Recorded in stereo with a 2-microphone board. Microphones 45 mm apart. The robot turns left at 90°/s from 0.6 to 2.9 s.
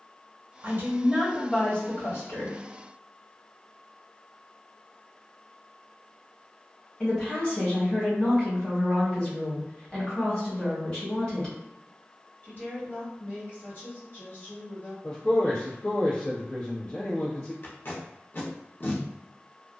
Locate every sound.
0.6 s a woman speaking: 110° right, 1.2 m; by 2.6 s 70° left, 1.2 m
7.0 s a woman speaking: 20° left (ahead or behind), 1.3 m
12.4 s a woman speaking: 45° left (ahead or behind), 1.4 m
15.0 s a man speaking: 45° left (ahead or behind), 0.9 m
17.6 s tape being pulled: 50° left (ahead or behind), 0.6 m